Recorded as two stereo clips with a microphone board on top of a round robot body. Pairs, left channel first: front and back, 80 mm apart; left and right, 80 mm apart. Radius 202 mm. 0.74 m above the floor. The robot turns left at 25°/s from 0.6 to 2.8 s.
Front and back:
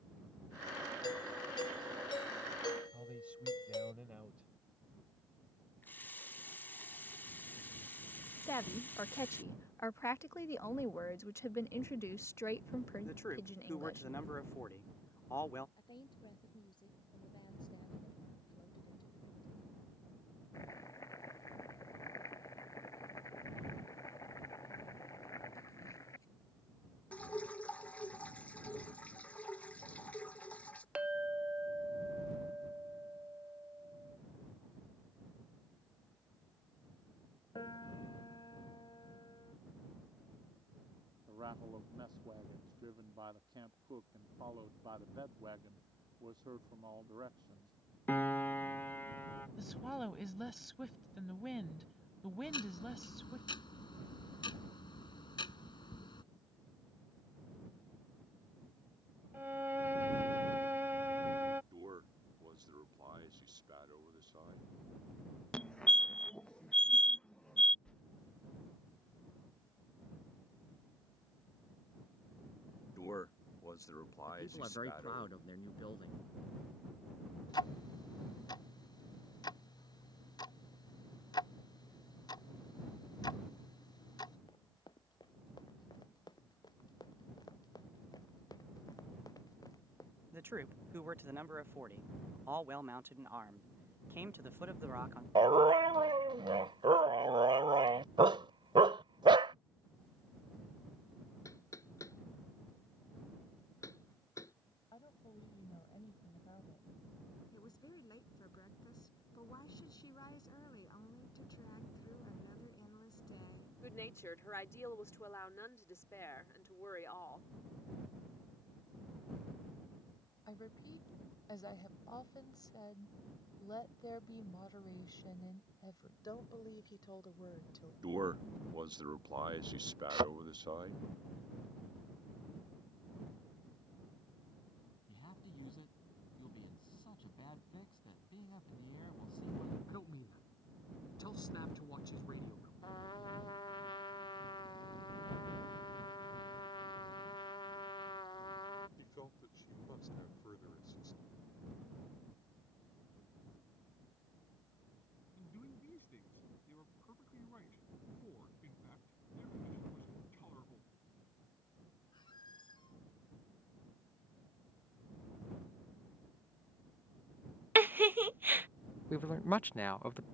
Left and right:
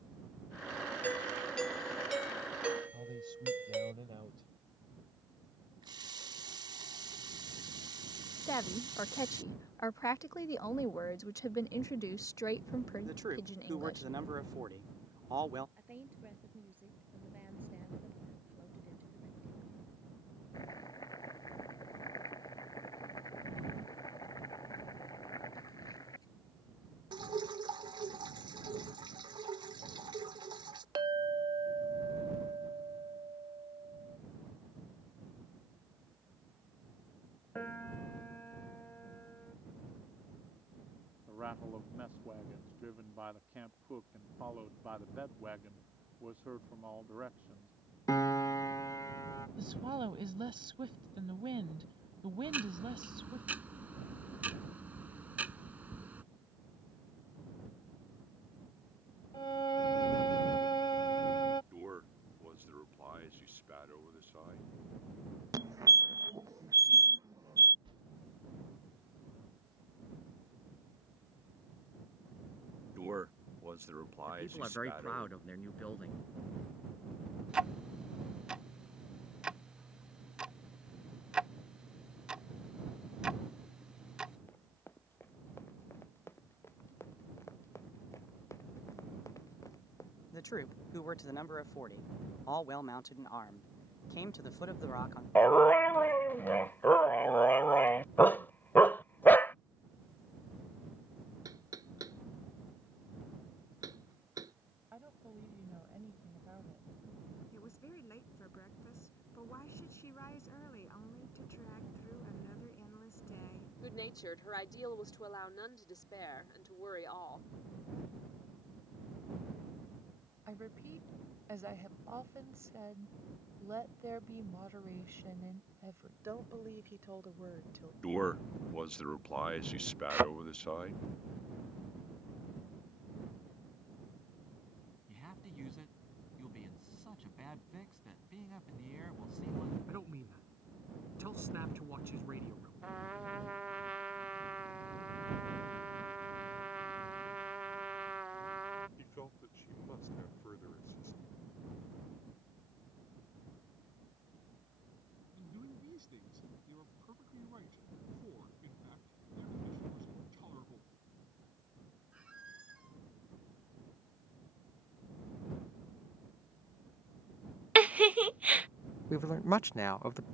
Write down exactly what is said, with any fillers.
How they sweep down and out. Savvy, or catchy, are practically the only words which have been introduced straight from pidgin English. The troupe, who were to the number of forty, all well... A faint breath of music from the bandstand floated into the The rattle of mess wagons, driven by the camp cook and followed by the bed wagon, was heard from all directions. The swallow is less swift than the wind. The wind is less swift. Door, was the reply as you spat over the side. Door, was the reply as you spat over. People are very proud of their new building. The troop, who were to the number of forty, all well mounted and armed, came to the foot of the rock on... I don't believe you know anything about it. It was very late for breakfast, but why should she rise early only to drag through another endless day? Good-natured, her ideal was to allow none to despair and to worry all. I repeat, as I have often said, let there be moderation in every... Don't believe he told a word till... Door, was the reply as you spat over the side. You have to use it. You'll be in such a bad fix that being up in the air will seem like... I don't mean that. Tell Snap to watch his radio room. He felt that she must have further assistance. In doing these things, they were perfectly right, for, in fact, their condition was intolerable. We've learned much now of the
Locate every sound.
1.0 s a doorbell: 25° left; by 3.9 s 20° right
2.9 s a man speaking: 105° right
5.8 s a running tap: 65° right
8.4 s a woman speaking: 50° left
13.0 s a man speaking: 55° right
15.8 s a woman speaking: 20° right
20.5 s chopping: 50° left
27.1 s dripping: 75° right
30.9 s a clink: 105° right
37.5 s a piano: 20° left
41.3 s a man speaking: 160° right
48.1 s a piano: 60° left
49.6 s a woman speaking: 90° right
52.4 s ticking: 20° right
59.3 s a violin: 115° left
61.7 s a man speaking: 155° right
65.5 s a fire alarm: 75° right
67.8 s a whoosh: 80° right
73.0 s a man speaking: 40° right
74.3 s a man speaking: 15° left
77.5 s ticking: 10° right
84.5 s running footsteps: 25° left; by 90.1 s 45° left
90.3 s a man speaking: 125° left
95.3 s a dog barking: 155° left
101.5 s knocking: 50° right
104.9 s a woman speaking: 20° right
107.5 s a woman speaking: 35° left
113.8 s a woman speaking: 55° left
120.5 s a woman speaking: 35° right
126.2 s a woman speaking: 30° right
128.0 s a man speaking: 170° left
130.1 s a thud: 155° right
135.1 s a man speaking: 10° right
139.9 s a man speaking: 30° right
142.8 s a trumpet: 15° right
149.0 s a man speaking: 35° left
155.4 s a man speaking: 65° right
162.1 s a squeak: 15° right
167.8 s a giggle: 145° right
169.1 s a man speaking: 55° left